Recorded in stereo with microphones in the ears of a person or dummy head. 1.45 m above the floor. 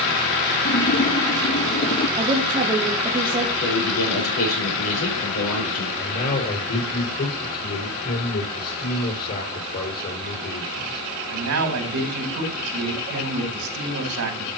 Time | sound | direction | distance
0.7 | a splash | 25° left (ahead or behind) | 0.8 m
2.2 | a woman speaking | 25° right (ahead or behind) | 1.7 m
3.6 | a man speaking | 80° left | 6 m
6.0 | a man speaking | 50° left (ahead or behind) | 7 m
11.3 | a man speaking | 65° right (ahead or behind) | 4.5 m